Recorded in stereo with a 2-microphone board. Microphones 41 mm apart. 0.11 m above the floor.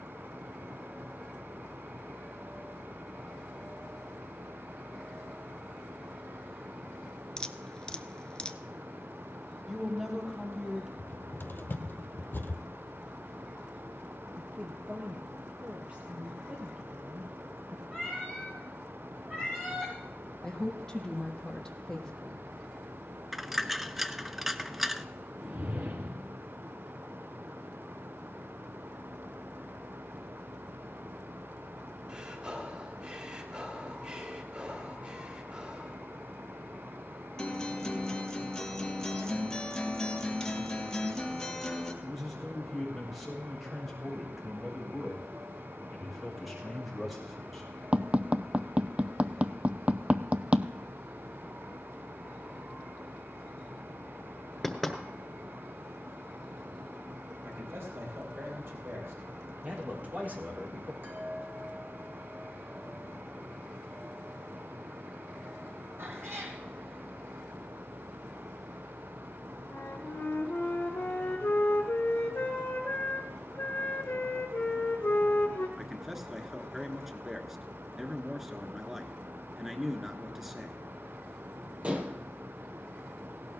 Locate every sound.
7.4 s dripping: 20° left (ahead or behind), 0.6 m
9.7 s a woman speaking: 10° right (ahead or behind), 2.5 m
11.0 s a cupboard door: 55° left (ahead or behind), 0.9 m
14.4 s a woman speaking: 30° right (ahead or behind), 2 m
17.9 s a cat meowing: 15° right (ahead or behind), 6 m
20.4 s a woman speaking: 15° left (ahead or behind), 3 m
23.3 s a dropped coin: 5° right (ahead or behind), 0.6 m
25.4 s a whoosh: 50° right (ahead or behind), 1.4 m
32.1 s breathing: 30° right (ahead or behind), 2.5 m
37.4 s a guitar: 15° left (ahead or behind), 2.5 m
42.0 s a man speaking: centre (ahead or behind), 6.5 m
47.9 s tapping: 30° right (ahead or behind), 0.6 m
54.6 s knocking: centre (ahead or behind), 1.3 m
57.4 s a man speaking: 65° right (ahead or behind), 4 m
59.6 s a man speaking: 40° right (ahead or behind), 4.5 m
61.0 s a chime: 45° right (ahead or behind), 2.5 m
66.0 s a cat meowing: 75° right (ahead or behind), 2.5 m
69.7 s a flute: 60° left (ahead or behind), 3 m
75.8 s a man speaking: 5° right (ahead or behind), 1.4 m
81.8 s dishes clattering: 30° right (ahead or behind), 2 m